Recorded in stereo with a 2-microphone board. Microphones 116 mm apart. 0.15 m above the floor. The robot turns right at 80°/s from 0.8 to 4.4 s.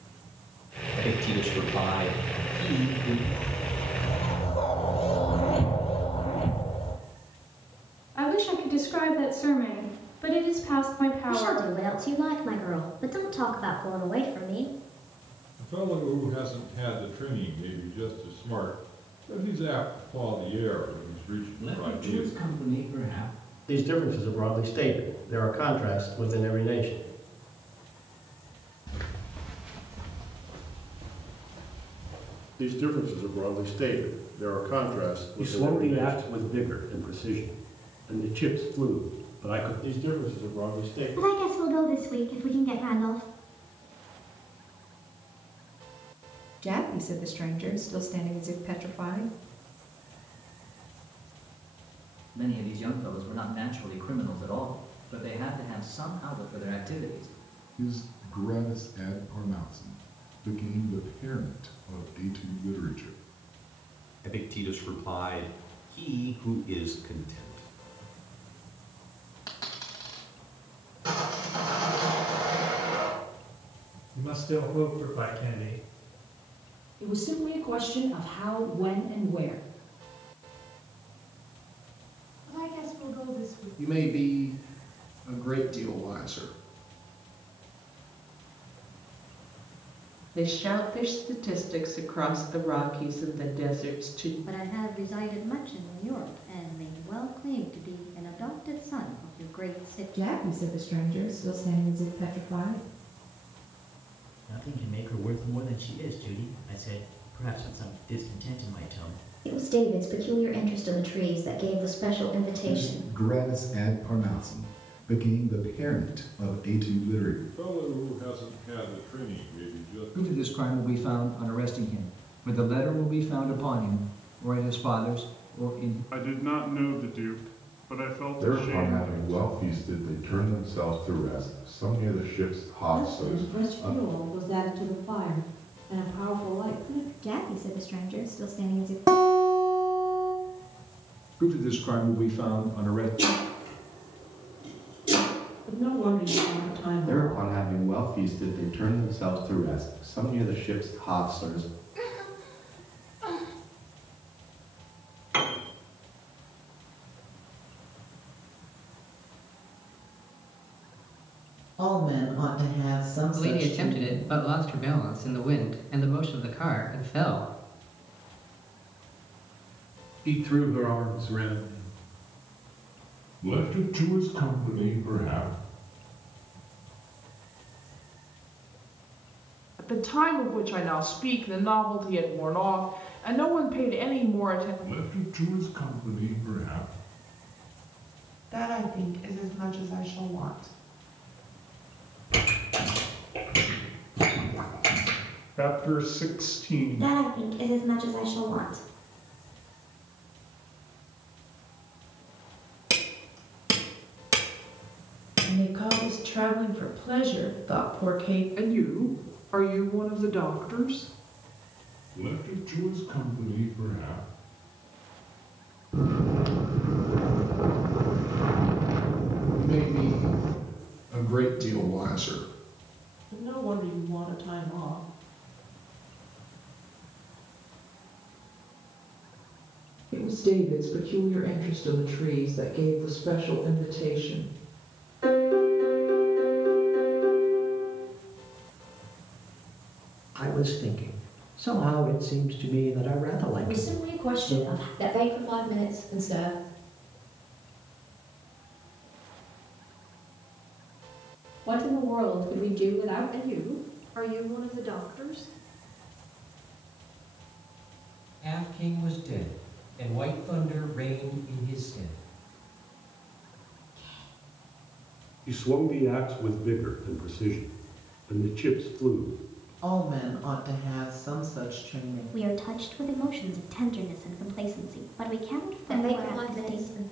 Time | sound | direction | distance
1.0 | a man speaking | 10° left | 3.5 m
3.2 | a whoosh | 5° left | 0.8 m
8.2 | a woman speaking | 20° left (ahead or behind) | 1.8 m
11.3 | a woman speaking | 10° right (ahead or behind) | 2 m
15.6 | a man speaking | 55° right (ahead or behind) | 2.5 m
21.6 | a man speaking | 30° right (ahead or behind) | 2.5 m
23.7 | a man speaking | 20° left (ahead or behind) | 1.5 m
28.9 | footsteps | 35° left (ahead or behind) | 1.3 m
32.6 | a man speaking | 35° right (ahead or behind) | 1.4 m
35.4 | a man speaking | 20° right (ahead or behind) | 1.3 m
39.8 | a man speaking | 60° right (ahead or behind) | 3 m
41.2 | a woman speaking | 15° left (ahead or behind) | 1.5 m
46.6 | a woman speaking | 15° right (ahead or behind) | 1.3 m
52.4 | a man speaking | 40° right (ahead or behind) | 1.8 m
57.8 | a man speaking | 10° left (ahead or behind) | 1.3 m
64.2 | a man speaking | 20° left (ahead or behind) | 1.1 m
69.5 | a dropped coin | 30° left (ahead or behind) | 1.4 m
71.0 | sawing | 45° right (ahead or behind) | 2 m
74.2 | a man speaking | 60° right (ahead or behind) | 3 m
77.0 | a woman speaking | 60° right (ahead or behind) | 3 m
82.5 | a woman speaking | 30° right (ahead or behind) | 1.8 m
83.8 | a man speaking | 5° right (ahead or behind) | 1.1 m
90.3 | a woman speaking | 10° right (ahead or behind) | 1.7 m
94.5 | a woman speaking | 15° left (ahead or behind) | 1.0 m
100.1 | a woman speaking | 45° right (ahead or behind) | 1.9 m
104.5 | a man speaking | 20° left (ahead or behind) | 1.3 m
109.5 | a woman speaking | 45° right (ahead or behind) | 2.5 m
112.7 | a man speaking | 10° left (ahead or behind) | 2.5 m
117.4 | a man speaking | 5° right (ahead or behind) | 1.3 m
120.2 | a man speaking | 10° right (ahead or behind) | 1.7 m
126.1 | a man speaking | 5° left (ahead or behind) | 1.0 m
128.4 | a man speaking | 50° right (ahead or behind) | 3 m
132.9 | a woman speaking | 50° right (ahead or behind) | 3.5 m
137.2 | a woman speaking | 10° right (ahead or behind) | 1.4 m
139.1 | a guitar | 35° right (ahead or behind) | 1.3 m
141.4 | a man speaking | 5° left (ahead or behind) | 1.4 m
143.2 | chopping | 45° right (ahead or behind) | 3 m
145.7 | a woman speaking | 5° right (ahead or behind) | 2.5 m
147.1 | a man speaking | 25° right (ahead or behind) | 2.5 m
151.9 | a gasp | 5° left (ahead or behind) | 1.1 m
155.3 | a piano | 20° right (ahead or behind) | 1.1 m
161.8 | a woman speaking | 65° right (ahead or behind) | 3.5 m
163.3 | a man speaking | 5° left (ahead or behind) | 1.1 m
170.2 | a man speaking | 15° right (ahead or behind) | 2 m
173.4 | a man speaking | 65° right (ahead or behind) | 3.5 m
179.8 | a woman speaking | 15° left (ahead or behind) | 1.0 m
184.8 | a man speaking | 35° right (ahead or behind) | 1.9 m
188.5 | a woman speaking | 5° right (ahead or behind) | 3 m
192.3 | a pop | 60° right (ahead or behind) | 3 m
195.6 | a man speaking | 10° left (ahead or behind) | 2 m
197.0 | a woman speaking | 55° right (ahead or behind) | 2.0 m
202.9 | hammering | 30° right (ahead or behind) | 1.3 m
205.5 | a woman speaking | 55° right (ahead or behind) | 1.9 m
208.6 | a woman speaking | 10° left (ahead or behind) | 1.4 m
212.2 | a man speaking | 55° right (ahead or behind) | 3.5 m
215.9 | snoring | 35° right (ahead or behind) | 0.7 m
219.6 | a man speaking | 5° right (ahead or behind) | 2.5 m
223.3 | a woman speaking | 50° right (ahead or behind) | 2.5 m
230.1 | a woman speaking | 45° right (ahead or behind) | 1.9 m
235.2 | a piano | 40° right (ahead or behind) | 1.7 m
240.3 | a man speaking | 15° right (ahead or behind) | 1.6 m
243.6 | a woman speaking | 30° right (ahead or behind) | 3 m
245.0 | a woman speaking | 60° right (ahead or behind) | 3 m
251.7 | a woman speaking | 50° right (ahead or behind) | 3.5 m
253.3 | a woman speaking | 40° right (ahead or behind) | 1.7 m
258.4 | a man speaking | centre (ahead or behind) | 3 m
264.0 | whispering | 30° right (ahead or behind) | 1.8 m
265.5 | a man speaking | 5° left (ahead or behind) | 1.4 m
269.8 | a woman speaking | 25° right (ahead or behind) | 1.1 m
272.3 | a woman speaking | 5° right (ahead or behind) | 1.2 m
275.9 | a woman speaking | centre (ahead or behind) | 2.0 m